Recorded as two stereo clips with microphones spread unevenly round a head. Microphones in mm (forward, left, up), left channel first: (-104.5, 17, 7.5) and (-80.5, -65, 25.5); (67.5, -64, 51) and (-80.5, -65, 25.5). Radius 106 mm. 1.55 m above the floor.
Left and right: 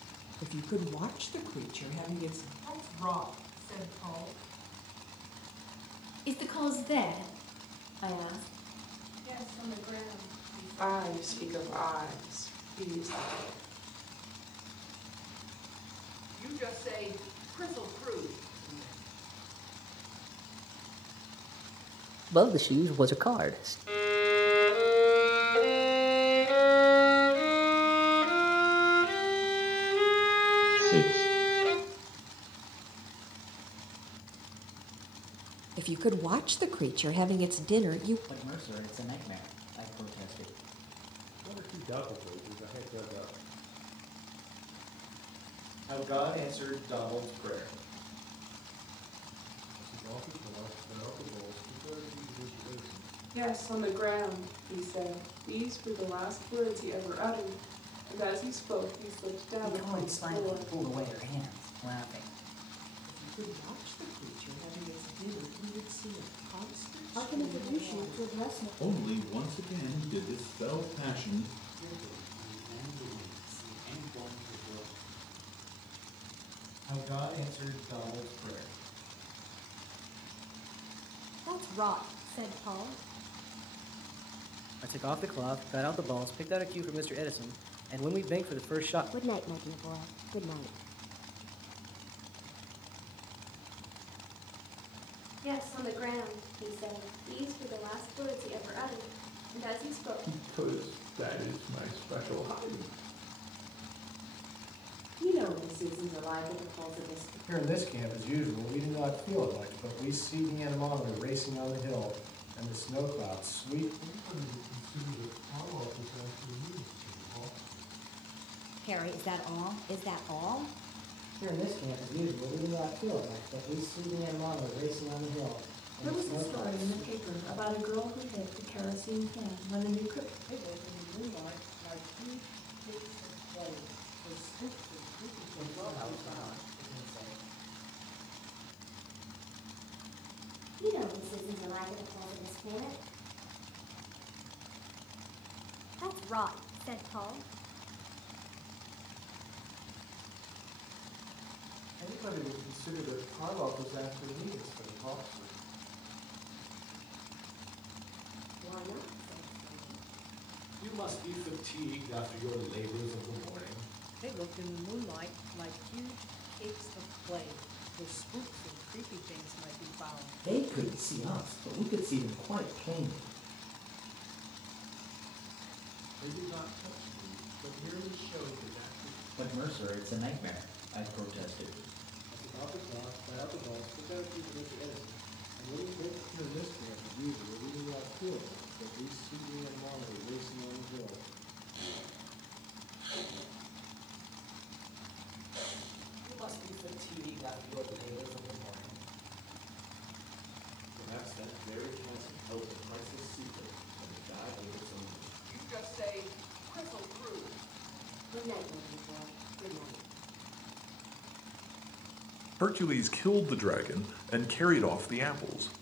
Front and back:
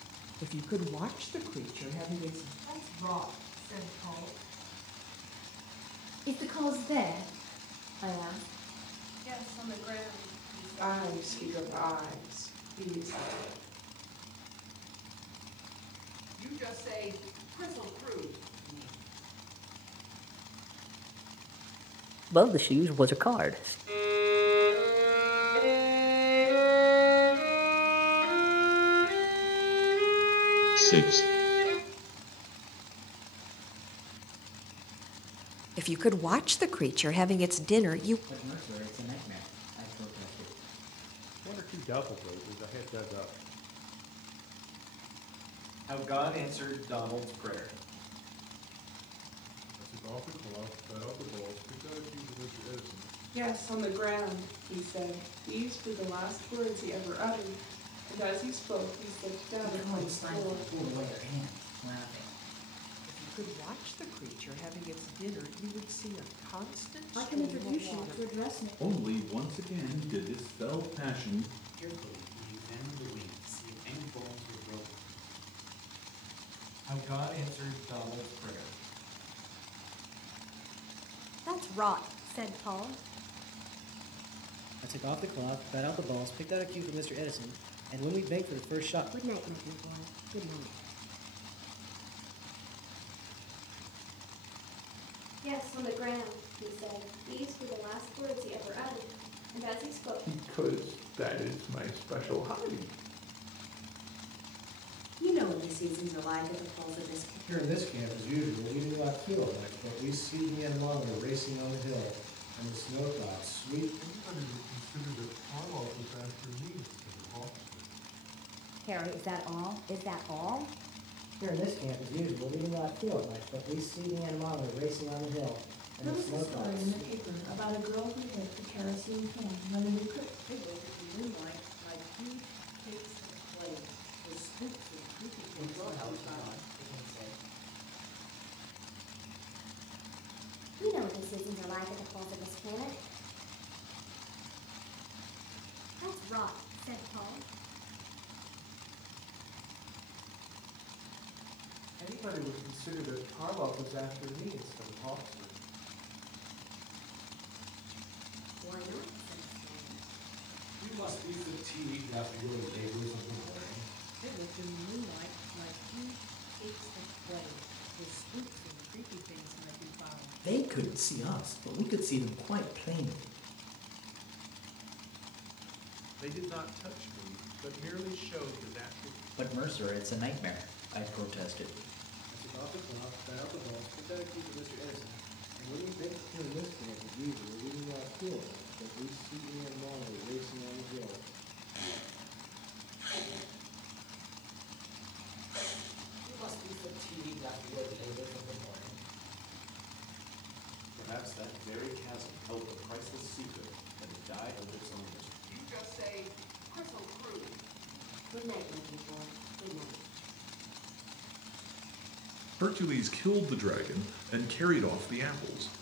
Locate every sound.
0.4 s a woman speaking: 45° left, 0.7 m; by 2.5 s 100° left, 2.5 m
2.6 s a woman speaking: 170° right, 6 m
6.3 s a woman speaking: 110° left, 1.8 m
9.2 s a woman speaking: 80° right, 4 m
10.8 s a woman speaking: 160° right, 5.5 m
13.1 s a gunshot: 170° right, 3 m
16.4 s a woman speaking: 175° right, 5.5 m
22.3 s a man speaking: 100° right, 0.5 m
23.9 s a violin: 170° right, 2.5 m
30.8 s a man speaking: 5° left, 0.7 m
35.8 s a woman speaking: 85° right, 0.7 m
38.3 s a man speaking: 135° left, 1.8 m
41.5 s a man speaking: 40° right, 0.9 m
45.9 s a man speaking: 105° right, 4.5 m
49.8 s a man speaking: 100° right, 1.9 m
53.3 s a woman speaking: 120° right, 4.5 m
59.6 s a man speaking: 165° left, 3.5 m
63.1 s a woman speaking: 80° right, 1.9 m
67.2 s a woman speaking: 50° left, 1.2 m
68.8 s a man speaking: 95° left, 1.7 m
71.8 s a man speaking: 25° right, 3.5 m
76.9 s a man speaking: 100° right, 5 m
81.5 s a woman speaking: 90° right, 1.4 m
84.8 s a man speaking: 145° right, 1.0 m
89.1 s a woman speaking: 145° left, 0.6 m
95.4 s a woman speaking: 130° right, 5 m
100.3 s a man speaking: 100° right, 1.8 m
105.2 s a woman speaking: straight ahead, 2.5 m
107.5 s a man speaking: 170° left, 3.5 m
114.0 s a man speaking: 85° right, 4 m
118.8 s a woman speaking: 95° left, 1.0 m
121.4 s a man speaking: 110° right, 2.5 m
126.0 s a woman speaking: 175° left, 4 m
130.5 s a woman speaking: 40° left, 2.5 m
135.5 s a man speaking: 135° right, 4.5 m
140.8 s a woman speaking: 65° right, 2.5 m
146.0 s a woman speaking: straight behind, 1.8 m
152.0 s a man speaking: 115° right, 5 m
158.6 s a woman speaking: 40° left, 2 m
160.8 s a man speaking: 175° right, 4 m
164.2 s a woman speaking: 170° right, 1.9 m
170.4 s a man speaking: 10° right, 2.5 m
176.2 s a man speaking: 95° right, 2.5 m
179.4 s a man speaking: 35° right, 2 m
182.3 s a man speaking: 45° left, 2.5 m
186.3 s a man speaking: 100° left, 1.8 m
191.8 s a squeak: 65° right, 2.5 m
196.2 s a man speaking: 125° right, 6 m
201.0 s a man speaking: 55° right, 3.5 m
205.5 s a woman speaking: 170° right, 5.5 m
208.3 s a woman speaking: 120° right, 4.5 m
212.6 s a man speaking: 175° left, 1.2 m